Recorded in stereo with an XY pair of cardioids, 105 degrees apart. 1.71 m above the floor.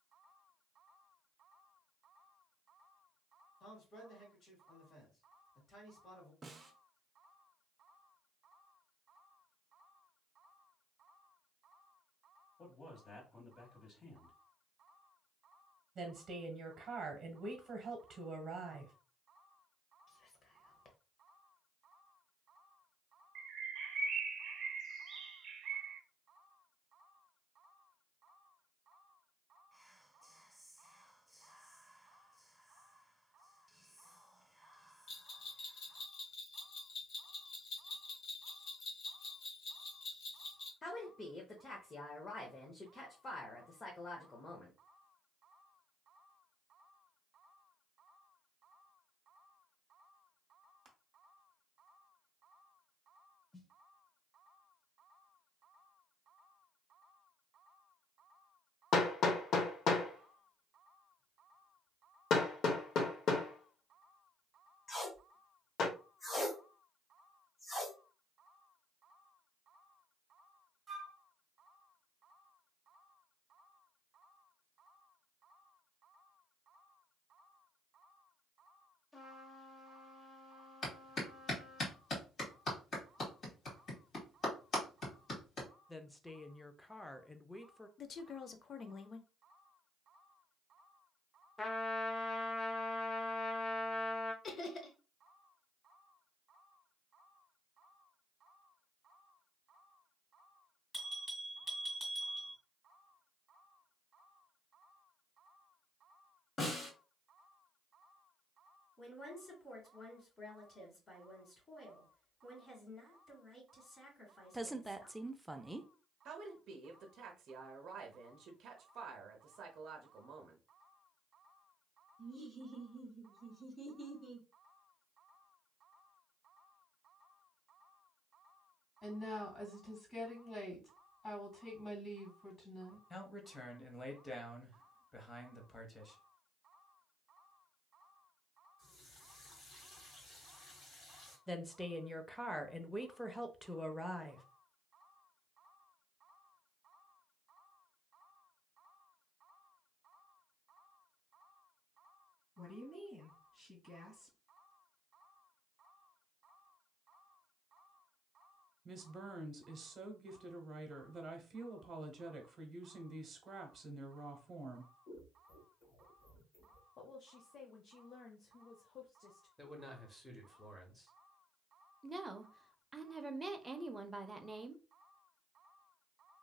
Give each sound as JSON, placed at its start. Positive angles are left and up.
{"t": 3.6, "sound": "a man speaking", "azimuth_deg": 45, "distance_m": 1.9}
{"t": 6.4, "sound": "a snare drum", "azimuth_deg": -30, "distance_m": 0.6}
{"t": 12.6, "sound": "a man speaking", "azimuth_deg": 45, "distance_m": 1.7}
{"t": 15.9, "sound": "a woman speaking", "azimuth_deg": -50, "distance_m": 1.2}
{"t": 20.1, "sound": "whispering", "azimuth_deg": 55, "distance_m": 1.0}
{"t": 23.4, "sound": "a bird", "azimuth_deg": -65, "distance_m": 0.6}
{"t": 29.7, "sound": "whispering", "azimuth_deg": 0, "distance_m": 0.5}
{"t": 35.1, "sound": "a bell", "azimuth_deg": 60, "distance_m": 0.9}
{"t": 40.8, "sound": "a woman speaking", "azimuth_deg": 35, "distance_m": 0.9}
{"t": 50.9, "sound": "crushing", "azimuth_deg": -40, "distance_m": 1.0}
{"t": 53.5, "sound": "a snare drum", "azimuth_deg": 25, "distance_m": 0.6}
{"t": 58.9, "sound": "hammering", "azimuth_deg": 70, "distance_m": 0.8}
{"t": 64.9, "sound": "tape being pulled", "azimuth_deg": 25, "distance_m": 1.0}
{"t": 70.9, "sound": "a flute", "azimuth_deg": -20, "distance_m": 1.2}
{"t": 79.1, "sound": "a trumpet", "azimuth_deg": 25, "distance_m": 1.1}
{"t": 80.8, "sound": "a clap", "azimuth_deg": 55, "distance_m": 2.0}
{"t": 85.9, "sound": "a woman speaking", "azimuth_deg": 15, "distance_m": 0.5}
{"t": 88.0, "sound": "a woman speaking", "azimuth_deg": 50, "distance_m": 0.5}
{"t": 91.6, "sound": "a trumpet", "azimuth_deg": 25, "distance_m": 0.8}
{"t": 94.4, "sound": "laughter", "azimuth_deg": 50, "distance_m": 0.8}
{"t": 100.9, "sound": "a bell", "azimuth_deg": 20, "distance_m": 1.8}
{"t": 106.6, "sound": "a snare drum", "azimuth_deg": 35, "distance_m": 1.8}
{"t": 109.0, "sound": "a woman speaking", "azimuth_deg": 45, "distance_m": 1.9}
{"t": 114.5, "sound": "a woman speaking", "azimuth_deg": -5, "distance_m": 0.5}
{"t": 116.2, "sound": "a woman speaking", "azimuth_deg": -60, "distance_m": 0.7}
{"t": 122.2, "sound": "laughter", "azimuth_deg": -5, "distance_m": 1.1}
{"t": 129.0, "sound": "a woman speaking", "azimuth_deg": 30, "distance_m": 2.5}
{"t": 133.1, "sound": "a man speaking", "azimuth_deg": 25, "distance_m": 1.0}
{"t": 138.8, "sound": "a running tap", "azimuth_deg": 60, "distance_m": 2.0}
{"t": 141.5, "sound": "a woman speaking", "azimuth_deg": 5, "distance_m": 0.7}
{"t": 152.6, "sound": "a woman speaking", "azimuth_deg": 30, "distance_m": 2.5}
{"t": 158.8, "sound": "a woman speaking", "azimuth_deg": -40, "distance_m": 1.1}
{"t": 165.1, "sound": "scissors", "azimuth_deg": 45, "distance_m": 1.5}
{"t": 167.0, "sound": "a woman speaking", "azimuth_deg": 55, "distance_m": 0.6}
{"t": 169.6, "sound": "a man speaking", "azimuth_deg": 5, "distance_m": 1.1}
{"t": 172.0, "sound": "a woman speaking", "azimuth_deg": -15, "distance_m": 0.6}